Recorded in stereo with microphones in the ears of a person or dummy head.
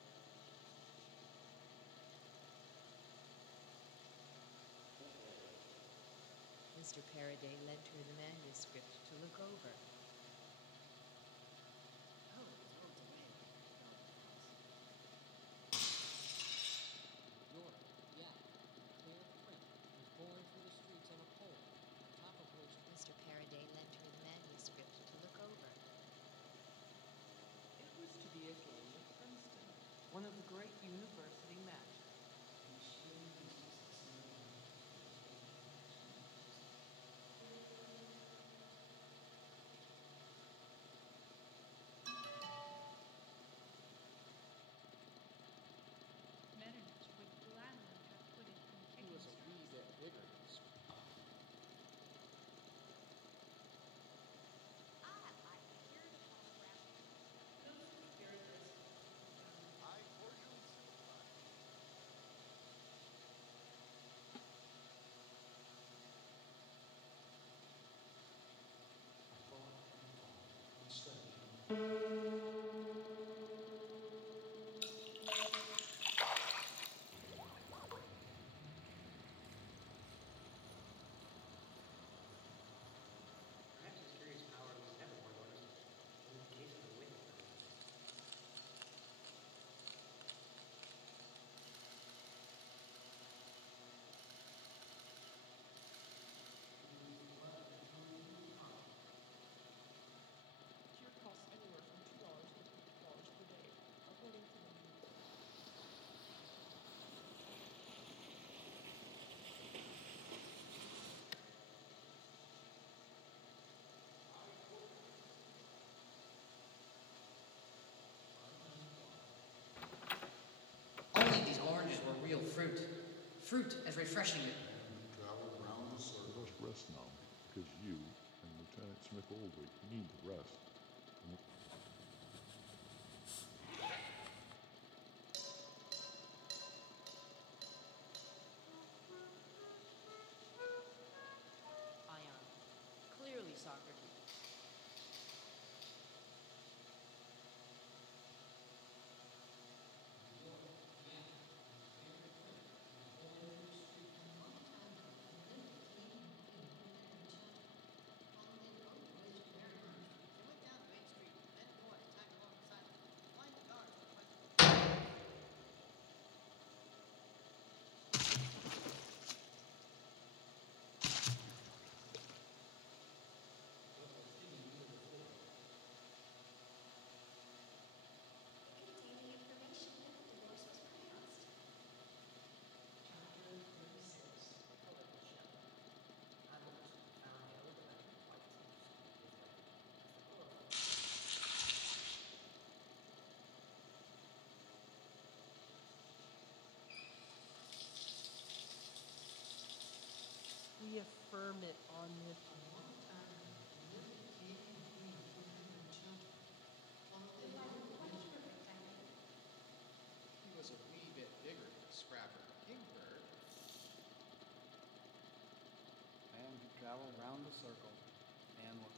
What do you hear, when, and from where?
5.0 s a rattle: 20° right (ahead or behind), 4 m
6.7 s a woman speaking: 50° left (ahead or behind), 1.0 m
12.3 s a man speaking: 70° right (ahead or behind), 2 m
15.7 s breaking glass: 75° left (ahead or behind), 5.5 m
17.2 s a man speaking: 25° right (ahead or behind), 1.2 m
22.9 s a woman speaking: 85° left, 0.6 m
27.8 s a woman speaking: 10° left (ahead or behind), 1.6 m
32.6 s a man speaking: 50° right (ahead or behind), 8.5 m
37.4 s a piano: 55° right (ahead or behind), 5 m
42.0 s an alarm: 75° right (ahead or behind), 4.5 m
46.5 s a woman speaking: 5° right (ahead or behind), 1.6 m
49.0 s a man speaking: 25° right (ahead or behind), 1.0 m
50.8 s a drawer: 30° left (ahead or behind), 4 m
55.0 s a woman speaking: 60° left (ahead or behind), 1.2 m
57.6 s a woman speaking: 55° right (ahead or behind), 5.5 m
59.8 s a man speaking: 75° left (ahead or behind), 0.8 m
64.3 s a snare drum: 25° left (ahead or behind), 0.7 m
69.3 s a man speaking: 5° left (ahead or behind), 5.5 m
71.7 s a piano: 15° left (ahead or behind), 1.0 m
74.8 s a splash: 15° left (ahead or behind), 0.9 m
77.1 s footsteps: centre (ahead or behind), 1.9 m; by 83.7 s 45° right (ahead or behind), 4.5 m
83.8 s a man speaking: 5° right (ahead or behind), 4.5 m
87.4 s keys jangling: 10° right (ahead or behind), 1.0 m
91.6 s a camera shutter: 65° right (ahead or behind), 5.5 m
96.8 s a man speaking: 75° right (ahead or behind), 7 m
101.0 s a woman speaking: 35° left (ahead or behind), 1.8 m
105.0 s footsteps: 35° left (ahead or behind), 3.5 m; by 111.2 s 55° right (ahead or behind), 2.5 m
111.3 s a clap: 35° left (ahead or behind), 0.9 m
114.3 s a man speaking: 35° left (ahead or behind), 6 m
118.4 s a man speaking: 5° left (ahead or behind), 6.5 m
119.8 s a door slam: 15° left (ahead or behind), 0.7 m
121.1 s a man speaking: 80° left, 3 m
124.6 s a man speaking: 60° left (ahead or behind), 4.5 m
126.3 s a man speaking: centre (ahead or behind), 0.5 m
131.5 s writing: 25° left (ahead or behind), 0.5 m
133.6 s a zipper: 50° left (ahead or behind), 3 m
135.3 s dishes clattering: 55° right (ahead or behind), 5.5 m
138.7 s a flute: 85° left, 1.2 m
142.1 s a man speaking: 5° right (ahead or behind), 1.6 m
144.3 s a camera shutter: 50° left (ahead or behind), 9.5 m
150.1 s a man speaking: 40° left (ahead or behind), 9 m
154.2 s a woman speaking: 75° left (ahead or behind), 6.5 m
160.3 s a man speaking: 80° left, 3 m
164.6 s a door slam: 75° left (ahead or behind), 0.8 m
168.1 s a splash: 80° left, 0.9 m
174.0 s a man speaking: 55° right (ahead or behind), 4.5 m
178.7 s a woman speaking: 75° left (ahead or behind), 6 m
183.0 s a woman speaking: 50° right (ahead or behind), 8.5 m
184.7 s a man speaking: 50° right (ahead or behind), 4 m
190.7 s crumpling: 30° left (ahead or behind), 2 m
196.9 s a running tap: 65° left (ahead or behind), 1.8 m
200.8 s a woman speaking: 20° left (ahead or behind), 0.6 m
202.5 s a woman speaking: 85° left, 5.5 m
207.4 s a woman speaking: 60° left (ahead or behind), 8 m
210.4 s a man speaking: 60° left (ahead or behind), 2.5 m
213.4 s a dropped coin: 25° left (ahead or behind), 2 m
216.3 s a man speaking: 15° right (ahead or behind), 1.5 m